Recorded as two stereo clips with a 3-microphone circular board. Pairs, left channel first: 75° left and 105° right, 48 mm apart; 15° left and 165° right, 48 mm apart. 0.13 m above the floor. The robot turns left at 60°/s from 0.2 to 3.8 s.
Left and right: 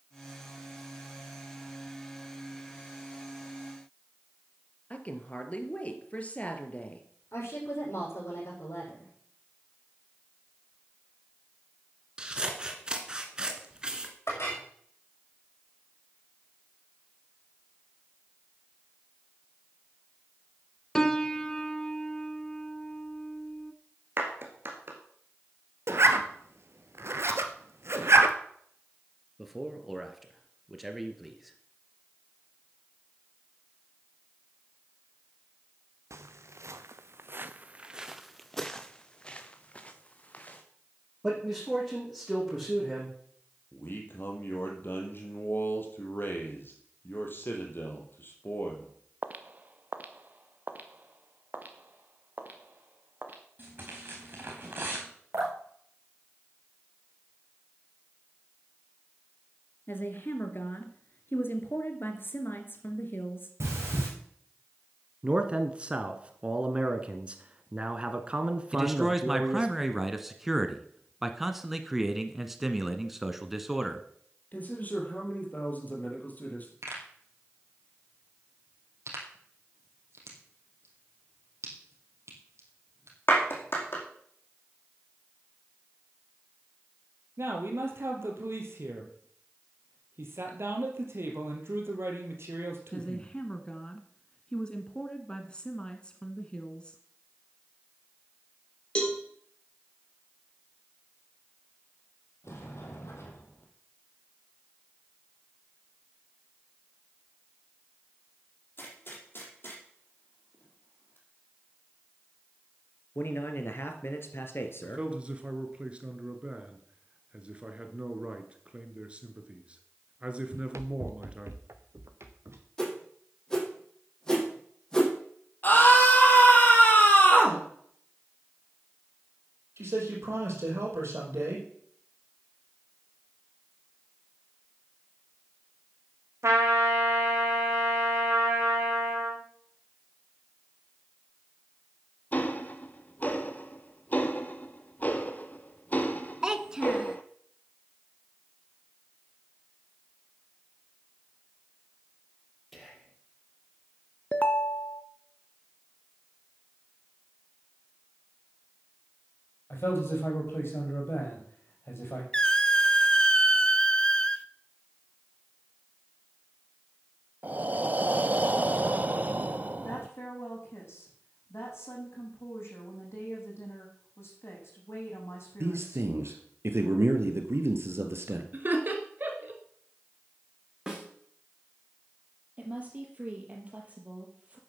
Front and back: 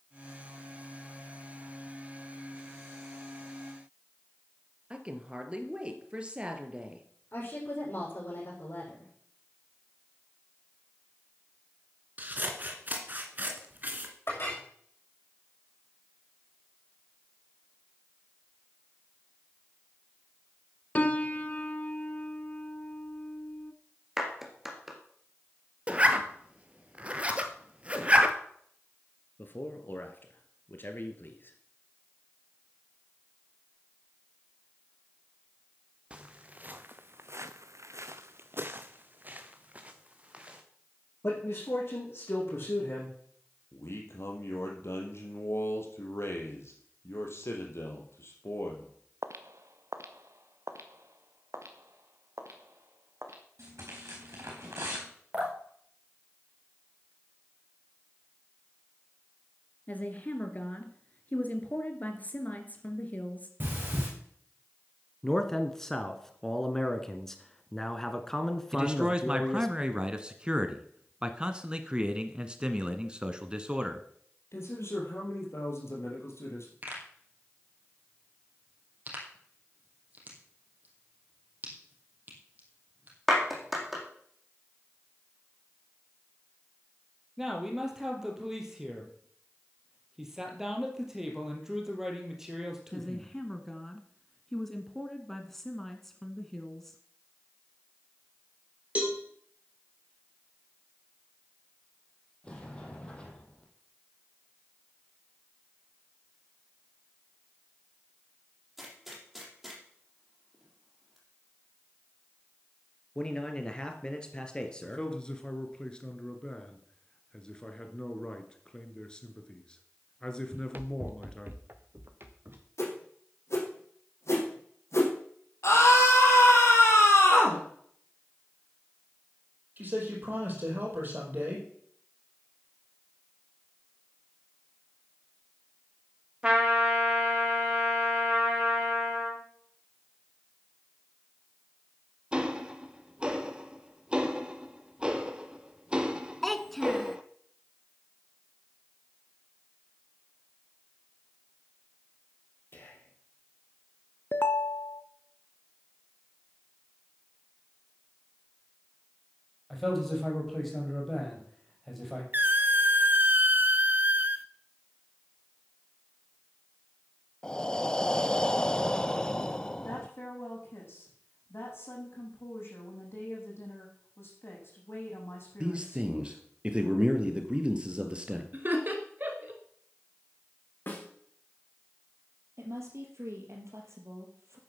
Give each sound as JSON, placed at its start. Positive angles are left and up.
{"t": 4.9, "sound": "a woman speaking", "azimuth_deg": 130, "distance_m": 2.0}
{"t": 7.3, "sound": "a woman speaking", "azimuth_deg": 60, "distance_m": 6.0}
{"t": 12.2, "sound": "scissors", "azimuth_deg": -165, "distance_m": 2.0}
{"t": 14.3, "sound": "a clink", "azimuth_deg": 50, "distance_m": 7.0}
{"t": 20.9, "sound": "a piano", "azimuth_deg": 10, "distance_m": 0.7}
{"t": 24.2, "sound": "a clap", "azimuth_deg": -80, "distance_m": 2.5}
{"t": 25.9, "sound": "a zipper", "azimuth_deg": -105, "distance_m": 1.4}
{"t": 29.4, "sound": "a man speaking", "azimuth_deg": -15, "distance_m": 2.0}
{"t": 36.1, "sound": "footsteps", "azimuth_deg": -100, "distance_m": 1.4}
{"t": 41.2, "sound": "a man speaking", "azimuth_deg": -20, "distance_m": 5.5}
{"t": 43.7, "sound": "a man speaking", "azimuth_deg": 35, "distance_m": 3.5}
{"t": 49.2, "sound": "footsteps", "azimuth_deg": -160, "distance_m": 1.2}
{"t": 53.6, "sound": "tearing paper", "azimuth_deg": -150, "distance_m": 4.5}
{"t": 55.3, "sound": "dripping", "azimuth_deg": -105, "distance_m": 4.5}
{"t": 59.9, "sound": "a woman speaking", "azimuth_deg": 60, "distance_m": 2.5}
{"t": 63.6, "sound": "breathing", "azimuth_deg": -120, "distance_m": 4.0}
{"t": 65.2, "sound": "a man speaking", "azimuth_deg": -60, "distance_m": 1.6}
{"t": 68.7, "sound": "a man speaking", "azimuth_deg": 180, "distance_m": 1.0}
{"t": 74.5, "sound": "a man speaking", "azimuth_deg": 25, "distance_m": 3.5}
{"t": 76.8, "sound": "a pop", "azimuth_deg": -115, "distance_m": 4.0}
{"t": 83.3, "sound": "a clap", "azimuth_deg": 105, "distance_m": 4.5}
{"t": 87.4, "sound": "a man speaking", "azimuth_deg": -85, "distance_m": 3.0}
{"t": 92.9, "sound": "a woman speaking", "azimuth_deg": 85, "distance_m": 1.3}
{"t": 99.0, "sound": "a cowbell", "azimuth_deg": 135, "distance_m": 3.0}
{"t": 102.4, "sound": "a sliding door", "azimuth_deg": 80, "distance_m": 3.0}
{"t": 108.8, "sound": "a gunshot", "azimuth_deg": 110, "distance_m": 5.0}
{"t": 113.2, "sound": "a man speaking", "azimuth_deg": 80, "distance_m": 2.5}
{"t": 114.8, "sound": "a man speaking", "azimuth_deg": -50, "distance_m": 2.0}
{"t": 120.5, "sound": "running footsteps", "azimuth_deg": -115, "distance_m": 0.7}
{"t": 122.8, "sound": "a whoosh", "azimuth_deg": 0, "distance_m": 4.5}
{"t": 125.6, "sound": "a scream", "azimuth_deg": 30, "distance_m": 4.0}
{"t": 129.8, "sound": "a man speaking", "azimuth_deg": -120, "distance_m": 5.5}
{"t": 136.4, "sound": "a trumpet", "azimuth_deg": -95, "distance_m": 3.0}
{"t": 142.3, "sound": "ticking", "azimuth_deg": 125, "distance_m": 1.0}
{"t": 146.4, "sound": "a child speaking", "azimuth_deg": -65, "distance_m": 0.7}
{"t": 152.7, "sound": "whispering", "azimuth_deg": -15, "distance_m": 5.0}
{"t": 154.3, "sound": "a ringtone", "azimuth_deg": 25, "distance_m": 0.9}
{"t": 159.7, "sound": "a man speaking", "azimuth_deg": 100, "distance_m": 5.0}
{"t": 162.3, "sound": "a squeak", "azimuth_deg": 145, "distance_m": 0.6}
{"t": 167.4, "sound": "breathing", "azimuth_deg": -55, "distance_m": 0.6}
{"t": 169.8, "sound": "a woman speaking", "azimuth_deg": 50, "distance_m": 7.0}
{"t": 175.6, "sound": "a man speaking", "azimuth_deg": -100, "distance_m": 2.0}
{"t": 178.5, "sound": "laughter", "azimuth_deg": -135, "distance_m": 2.5}
{"t": 180.9, "sound": "a snare drum", "azimuth_deg": -30, "distance_m": 4.5}
{"t": 182.6, "sound": "a woman speaking", "azimuth_deg": -165, "distance_m": 3.5}